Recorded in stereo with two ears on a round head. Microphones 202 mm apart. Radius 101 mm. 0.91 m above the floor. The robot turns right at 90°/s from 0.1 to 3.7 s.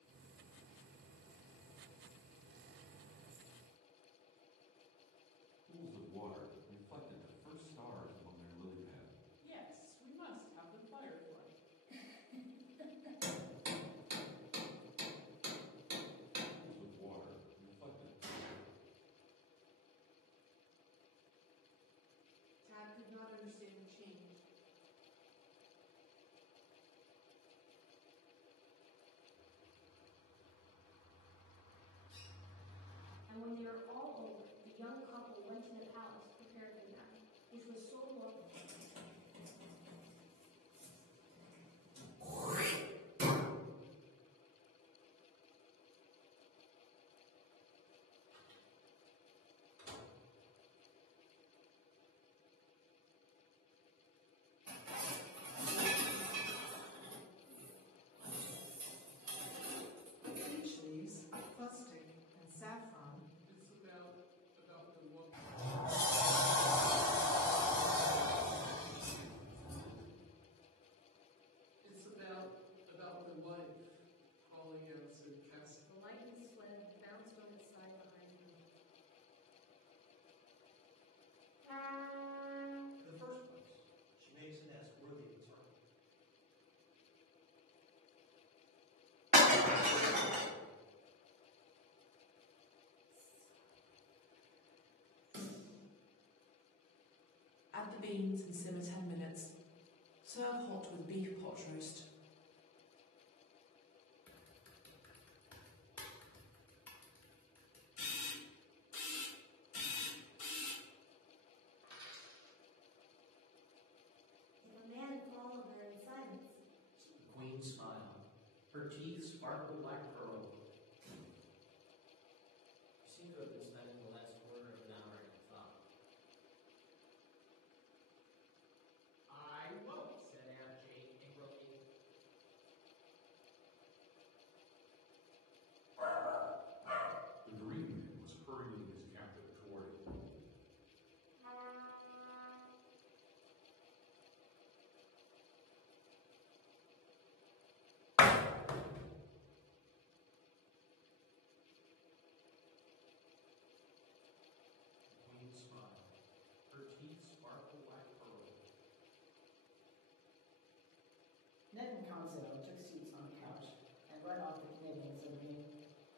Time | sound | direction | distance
5.7 | a man speaking | 10° left (ahead or behind) | 1.2 m
9.4 | a woman speaking | 20° left (ahead or behind) | 0.7 m
11.9 | a giggle | 40° right (ahead or behind) | 1.9 m
13.2 | hammering | 80° right | 1.4 m
16.5 | a man speaking | 10° left (ahead or behind) | 1.1 m
18.2 | a gunshot | 50° right (ahead or behind) | 1.3 m
22.6 | a woman speaking | 45° right (ahead or behind) | 1.3 m
29.3 | a bird | 25° left (ahead or behind) | 0.9 m
33.3 | a woman speaking | 30° right (ahead or behind) | 1.1 m
38.4 | writing | 30° right (ahead or behind) | 1.1 m
42.2 | throat clearing | 40° right (ahead or behind) | 1.9 m
48.3 | a microwave | 35° right (ahead or behind) | 1.5 m
54.7 | dishes clattering | 75° right (ahead or behind) | 1.0 m
60.5 | a woman speaking | 5° left (ahead or behind) | 0.7 m
63.5 | a woman speaking | 5° right (ahead or behind) | 0.8 m
65.3 | a sliding door | 10° left (ahead or behind) | 1.1 m
71.8 | a woman speaking | 80° right | 1.5 m
75.9 | a woman speaking | 50° left (ahead or behind) | 0.8 m
81.6 | a trumpet | centre (ahead or behind) | 1.2 m
83.0 | a man speaking | 15° right (ahead or behind) | 1.2 m
89.3 | breaking glass | 30° right (ahead or behind) | 0.8 m
93.1 | whispering | 40° right (ahead or behind) | 1.8 m
95.3 | a snare drum | 75° right (ahead or behind) | 1.4 m
97.7 | a woman speaking | 45° left (ahead or behind) | 0.7 m
104.3 | typing on a keyboard | 10° left (ahead or behind) | 0.8 m
108.0 | a camera shutter | 35° left (ahead or behind) | 1.2 m
111.8 | a dropped coin | 45° right (ahead or behind) | 1.4 m
114.6 | a woman speaking | 25° right (ahead or behind) | 1.8 m
117.2 | a man speaking | 50° right (ahead or behind) | 1.1 m
121.0 | a camera shutter | 45° right (ahead or behind) | 0.7 m
123.0 | a man speaking | 30° left (ahead or behind) | 1.5 m
129.3 | a woman speaking | 70° right (ahead or behind) | 1.8 m
136.0 | a shout | 25° left (ahead or behind) | 1.1 m
137.5 | a man speaking | 20° right (ahead or behind) | 1.0 m
140.1 | a thud | 25° right (ahead or behind) | 1.5 m
141.4 | a trumpet | 45° right (ahead or behind) | 1.1 m
148.2 | a door slam | 75° left (ahead or behind) | 0.7 m
155.1 | a man speaking | 35° right (ahead or behind) | 1.8 m
161.7 | a man speaking | 25° right (ahead or behind) | 0.8 m